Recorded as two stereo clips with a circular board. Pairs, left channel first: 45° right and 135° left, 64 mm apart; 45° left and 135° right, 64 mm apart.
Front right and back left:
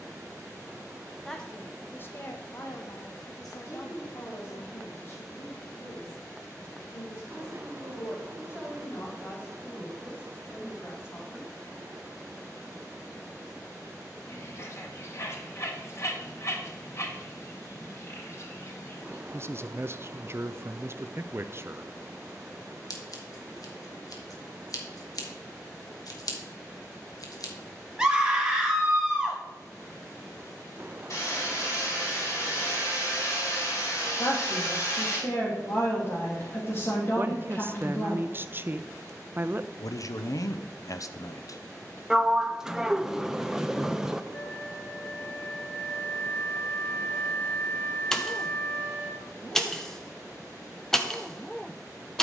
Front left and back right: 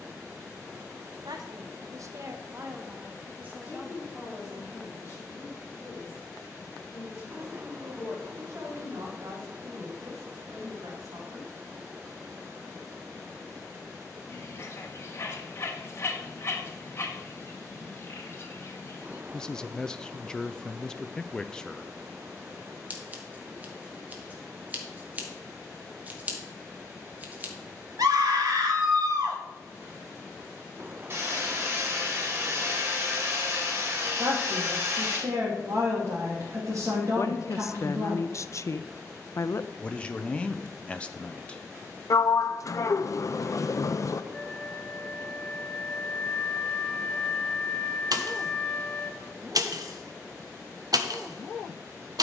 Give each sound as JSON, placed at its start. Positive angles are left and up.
{"t": 1.2, "sound": "a woman speaking", "azimuth_deg": -130, "distance_m": 1.3}
{"t": 3.6, "sound": "a woman speaking", "azimuth_deg": 0, "distance_m": 5.0}
{"t": 8.3, "sound": "a woman speaking", "azimuth_deg": -100, "distance_m": 3.5}
{"t": 14.3, "sound": "a bird", "azimuth_deg": 0, "distance_m": 1.3}
{"t": 19.3, "sound": "a man speaking", "azimuth_deg": 120, "distance_m": 0.5}
{"t": 22.9, "sound": "scissors", "azimuth_deg": -70, "distance_m": 1.5}
{"t": 28.0, "sound": "a scream", "azimuth_deg": -150, "distance_m": 2.5}
{"t": 31.1, "sound": "hammering", "azimuth_deg": -80, "distance_m": 4.0}
{"t": 34.2, "sound": "a woman speaking", "azimuth_deg": -95, "distance_m": 2.5}
{"t": 37.1, "sound": "a woman speaking", "azimuth_deg": 80, "distance_m": 0.5}
{"t": 39.8, "sound": "a man speaking", "azimuth_deg": -25, "distance_m": 0.8}
{"t": 42.1, "sound": "a sliding door", "azimuth_deg": 55, "distance_m": 0.6}
{"t": 44.3, "sound": "a flute", "azimuth_deg": -20, "distance_m": 1.3}
{"t": 48.1, "sound": "a pop", "azimuth_deg": -130, "distance_m": 1.2}